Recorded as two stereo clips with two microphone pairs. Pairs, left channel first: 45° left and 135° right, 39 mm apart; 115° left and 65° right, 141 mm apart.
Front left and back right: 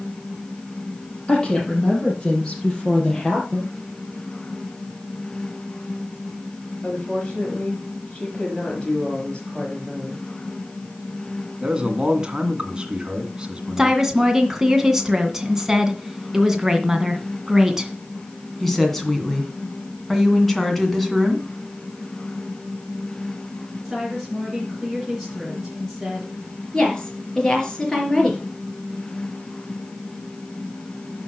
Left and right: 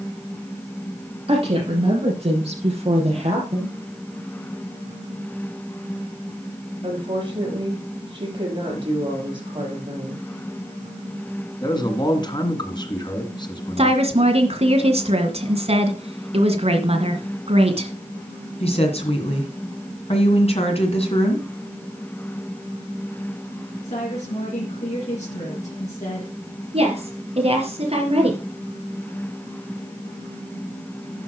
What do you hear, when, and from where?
1.3 s a woman speaking: 20° right, 5.5 m; by 3.8 s 30° right, 4.5 m
6.8 s a woman speaking: 15° right, 6 m
11.6 s a man speaking: 165° left, 2 m
13.8 s a woman speaking: 60° right, 1.9 m
18.6 s a woman speaking: 130° left, 2.5 m
23.8 s a woman speaking: 130° left, 4 m
26.7 s a woman speaking: 25° right, 4 m